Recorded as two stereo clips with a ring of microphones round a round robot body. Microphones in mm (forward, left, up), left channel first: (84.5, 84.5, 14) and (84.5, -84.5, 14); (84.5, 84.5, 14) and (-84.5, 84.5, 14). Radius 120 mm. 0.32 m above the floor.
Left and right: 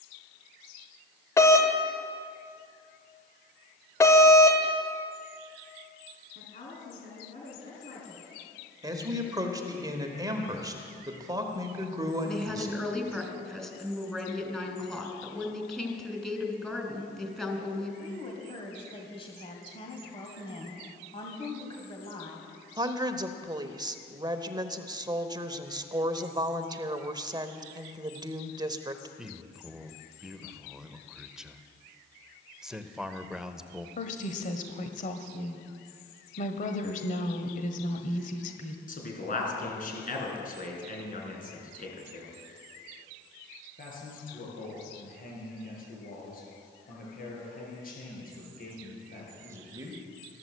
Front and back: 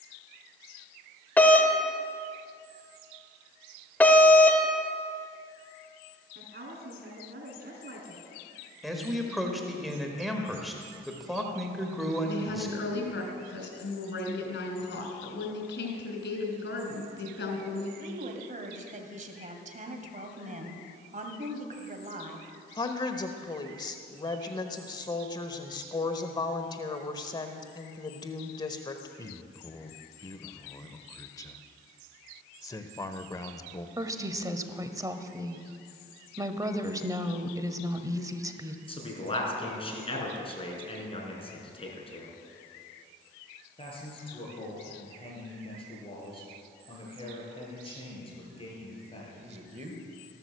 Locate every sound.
1.4 s a doorbell: 60° left, 1.3 m
6.3 s a woman speaking: 155° left, 4 m
8.8 s a man speaking: 90° right, 1.4 m
12.3 s a woman speaking: straight ahead, 3.5 m
18.0 s a woman speaking: 150° left, 2 m
22.8 s a woman speaking: 45° right, 1.0 m
29.2 s a man speaking: 10° right, 0.8 m
34.0 s a woman speaking: 115° left, 1.4 m
38.9 s a man speaking: 55° left, 4.5 m
43.8 s a man speaking: 55° left, 7 m
49.4 s a man speaking: 155° right, 1.4 m